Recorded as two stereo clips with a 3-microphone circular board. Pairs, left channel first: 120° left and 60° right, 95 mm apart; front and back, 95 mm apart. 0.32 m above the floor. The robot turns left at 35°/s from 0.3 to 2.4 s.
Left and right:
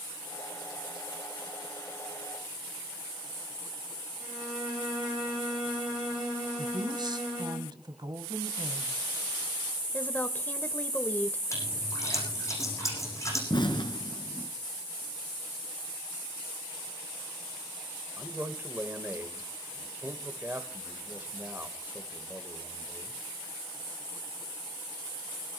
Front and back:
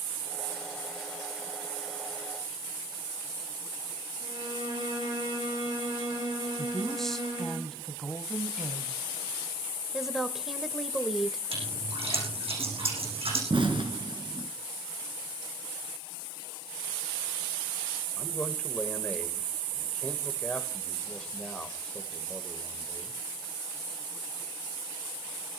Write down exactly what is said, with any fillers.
The Goose and the Golden Egg. Isabel candidly believed I'm going to lay an egg. I can't look after you just now, said the mother one day.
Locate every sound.
4.2 s a violin: 145° right, 9 m
6.6 s a woman speaking: 85° right, 1.7 m
9.9 s a woman speaking: 100° left, 0.8 m
11.5 s a splash: straight behind, 9 m
13.5 s an explosion: 155° left, 3 m
18.2 s a man speaking: 55° right, 1.4 m